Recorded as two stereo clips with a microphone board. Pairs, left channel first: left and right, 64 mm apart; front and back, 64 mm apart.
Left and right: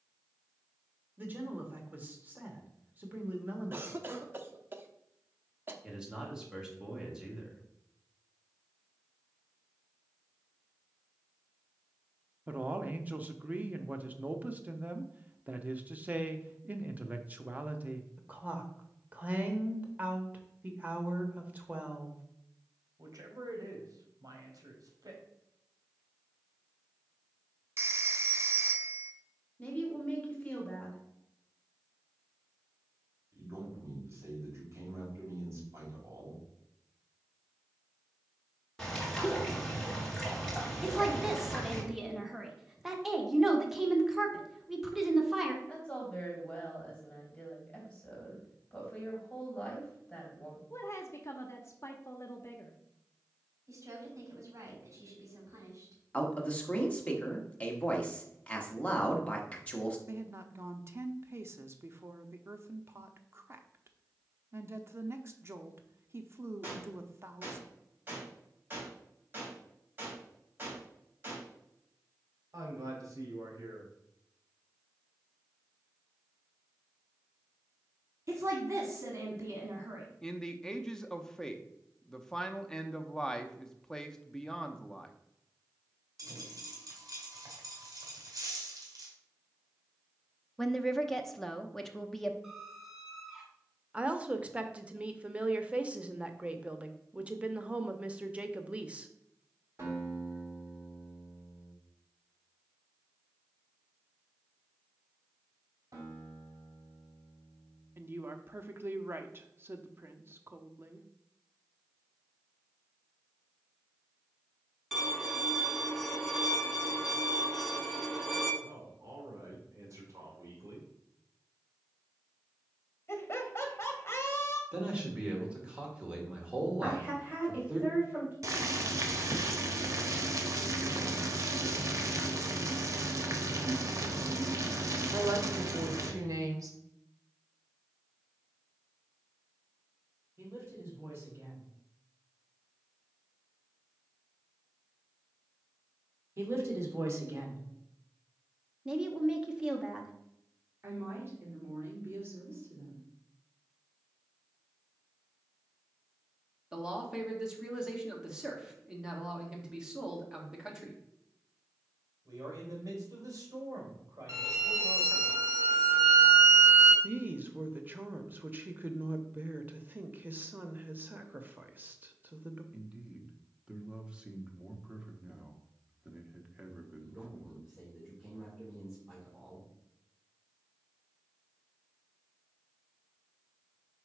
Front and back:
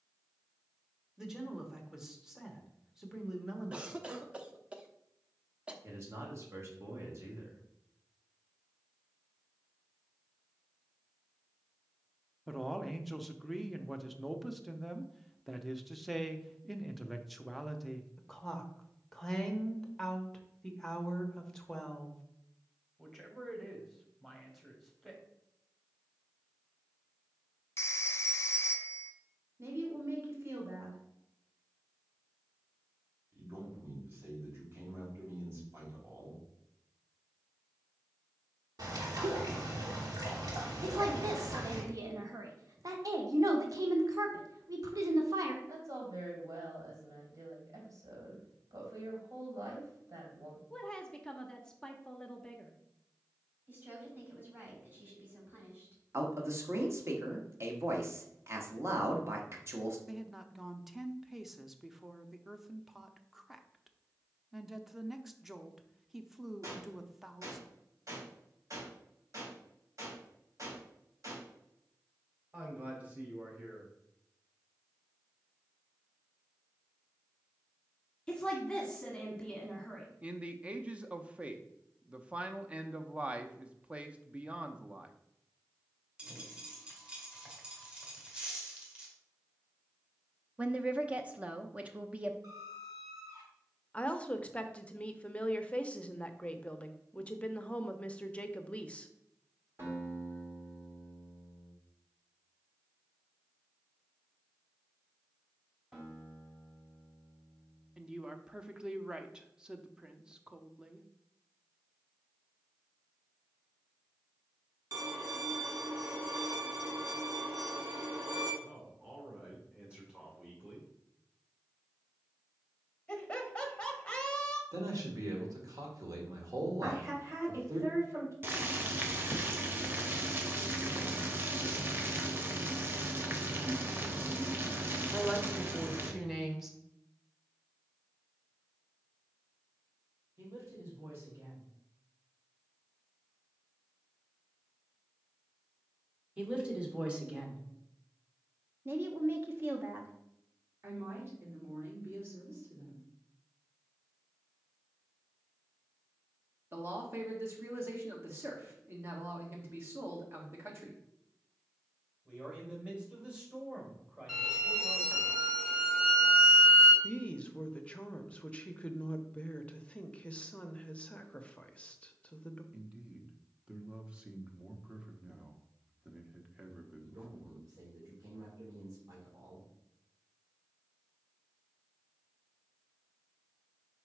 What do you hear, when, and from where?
1.2 s a man speaking: 105° right, 1.2 m
3.7 s a cough: 120° right, 0.9 m
5.8 s a man speaking: 165° right, 1.7 m
12.5 s a man speaking: 90° right, 0.6 m
18.2 s a woman speaking: 75° right, 0.9 m
23.0 s a man speaking: 90° right, 1.7 m
27.8 s a phone ringing: 45° right, 0.5 m
29.6 s a woman speaking: 150° left, 1.8 m
33.3 s a man speaking: 130° right, 3.5 m
38.8 s a bird: 175° left, 2.5 m
40.8 s a woman speaking: 175° right, 1.2 m
45.7 s a woman speaking: 165° left, 3 m
50.7 s a woman speaking: 75° left, 0.8 m
53.7 s a woman speaking: 125° right, 3.5 m
56.1 s a man speaking: 150° left, 1.2 m
60.1 s a woman speaking: 95° right, 0.6 m
66.6 s a gunshot: 145° right, 3 m
72.5 s a man speaking: 115° right, 2.5 m
78.3 s a woman speaking: 75° right, 1.4 m
80.2 s a man speaking: 150° left, 0.6 m
86.2 s a dropped coin: 105° right, 2 m
90.6 s a woman speaking: 160° left, 0.6 m
92.4 s a squeak: 175° right, 1.5 m
93.9 s a woman speaking: 45° right, 0.6 m
99.8 s a guitar: 130° right, 3.5 m
105.9 s a guitar: 105° right, 3 m
108.0 s a woman speaking: 110° right, 0.7 m
114.9 s a violin: 175° left, 1.5 m
118.6 s a man speaking: 110° right, 2 m
123.1 s laughter: 70° left, 1.2 m
124.7 s a man speaking: 160° right, 1.8 m
126.8 s a woman speaking: 145° right, 3.5 m
128.4 s boiling: 125° right, 0.9 m
135.1 s a woman speaking: 95° right, 1.4 m
140.4 s a man speaking: 135° right, 3 m
146.4 s a man speaking: 115° right, 1.6 m
148.8 s a woman speaking: 160° right, 1.1 m
150.8 s a woman speaking: 135° right, 2.5 m
156.7 s a man speaking: 165° right, 1.5 m
162.2 s a man speaking: 110° right, 3 m
164.3 s a violin: 100° right, 1.5 m
167.0 s a woman speaking: 55° right, 0.7 m
172.7 s a man speaking: 140° right, 0.9 m
177.0 s a man speaking: 170° right, 1.9 m